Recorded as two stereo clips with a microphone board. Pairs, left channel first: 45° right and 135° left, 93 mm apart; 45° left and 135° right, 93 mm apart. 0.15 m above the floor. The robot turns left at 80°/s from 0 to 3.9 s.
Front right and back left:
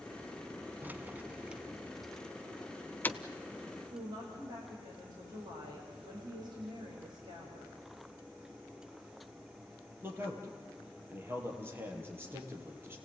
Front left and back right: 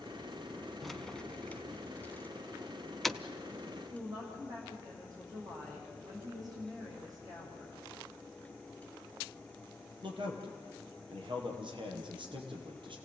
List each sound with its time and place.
0.8 s keys jangling: 140° left, 0.8 m; by 3.2 s 55° right, 0.8 m
3.9 s a woman speaking: 175° left, 9.5 m
10.0 s a man speaking: 160° right, 4.5 m